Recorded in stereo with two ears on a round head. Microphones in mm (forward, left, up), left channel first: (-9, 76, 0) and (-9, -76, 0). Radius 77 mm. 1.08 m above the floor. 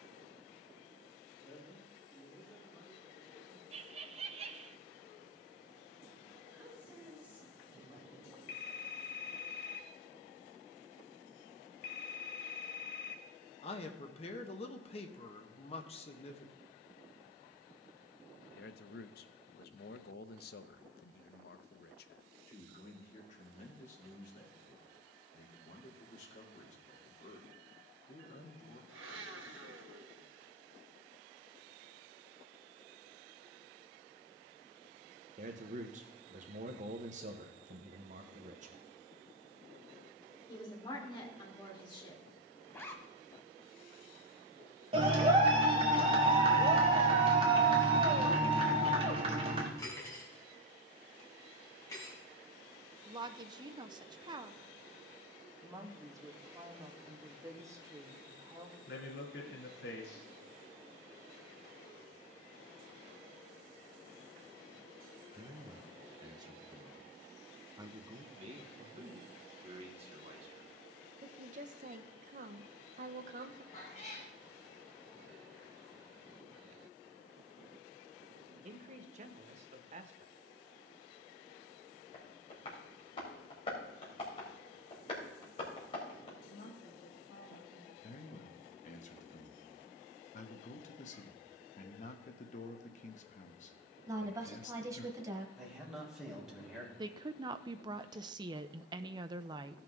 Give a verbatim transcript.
I have prepared a little paper of much significance. There at the root was more gold and silver than even Martha the Rich. She was going to hear tremendous news that day. Make wonderful discoveries about the bird who earned more. There at the root was more gold and silver than even Martha the Rich. He was a martinet on board his ship. The law gives you no such power. The monkeys would climb up under the biggest tree and help. Let me look it in the face. Very well, answered the boy. Are you going to be? Who? queried Sir Wiseman. If you just say, come, I will come. Increased gentleness of aspect. Very well, answered the girl. I will go to the city and knock at the door of the king's palace. Line a butterfly dish with the dough. They have not failed to inherit. They could not be brought to see it in any other light.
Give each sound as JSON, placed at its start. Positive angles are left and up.
{"t": 1.4, "sound": "a man speaking", "side_deg": 0, "distance_m": 6.0}
{"t": 3.7, "sound": "laughter", "side_deg": -35, "distance_m": 0.7}
{"t": 6.5, "sound": "a woman speaking", "side_deg": -10, "distance_m": 6.0}
{"t": 8.5, "sound": "a phone ringing", "side_deg": 60, "distance_m": 1.7}
{"t": 13.6, "sound": "a man speaking", "side_deg": 35, "distance_m": 1.2}
{"t": 18.6, "sound": "a man speaking", "side_deg": 60, "distance_m": 0.7}
{"t": 22.5, "sound": "a man speaking", "side_deg": 45, "distance_m": 3.0}
{"t": 28.9, "sound": "a blender", "side_deg": -80, "distance_m": 1.4}
{"t": 35.4, "sound": "a man speaking", "side_deg": -45, "distance_m": 0.9}
{"t": 40.5, "sound": "a woman speaking", "side_deg": 30, "distance_m": 3.0}
{"t": 42.7, "sound": "a zipper", "side_deg": 15, "distance_m": 1.2}
{"t": 44.9, "sound": "a clap", "side_deg": -35, "distance_m": 2.0}
{"t": 49.8, "sound": "cutlery clinking", "side_deg": 20, "distance_m": 4.0}
{"t": 53.1, "sound": "a woman speaking", "side_deg": -25, "distance_m": 0.7}
{"t": 55.6, "sound": "a woman speaking", "side_deg": -20, "distance_m": 1.6}
{"t": 58.9, "sound": "a man speaking", "side_deg": 65, "distance_m": 2.5}
{"t": 65.3, "sound": "a man speaking", "side_deg": -25, "distance_m": 1.1}
{"t": 68.4, "sound": "a man speaking", "side_deg": -40, "distance_m": 2.0}
{"t": 71.2, "sound": "a woman speaking", "side_deg": -45, "distance_m": 0.8}
{"t": 73.7, "sound": "a cat meowing", "side_deg": 45, "distance_m": 3.5}
{"t": 78.5, "sound": "a man speaking", "side_deg": -40, "distance_m": 1.0}
{"t": 82.1, "sound": "tapping", "side_deg": 35, "distance_m": 3.0}
{"t": 86.5, "sound": "a woman speaking", "side_deg": 70, "distance_m": 2.0}
{"t": 88.0, "sound": "a man speaking", "side_deg": 45, "distance_m": 1.0}
{"t": 94.1, "sound": "a woman speaking", "side_deg": -20, "distance_m": 1.1}
{"t": 95.6, "sound": "a man speaking", "side_deg": 0, "distance_m": 4.0}
{"t": 97.0, "sound": "a woman speaking", "side_deg": -25, "distance_m": 0.6}